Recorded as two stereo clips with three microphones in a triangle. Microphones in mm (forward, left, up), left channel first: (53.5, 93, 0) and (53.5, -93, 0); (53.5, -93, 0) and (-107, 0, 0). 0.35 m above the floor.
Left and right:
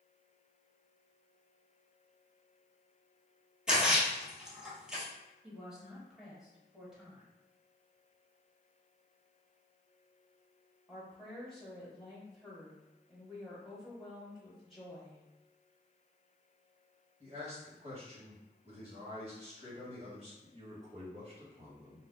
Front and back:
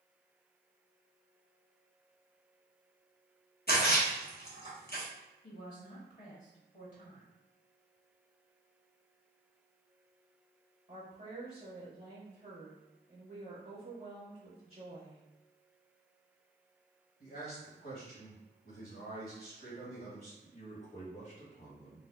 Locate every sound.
3.7 s a splash: 5° right, 1.3 m
5.4 s a woman speaking: 5° right, 1.6 m
10.9 s a woman speaking: straight behind, 1.1 m
17.2 s a man speaking: 45° right, 1.5 m
20.4 s a man speaking: 55° right, 1.4 m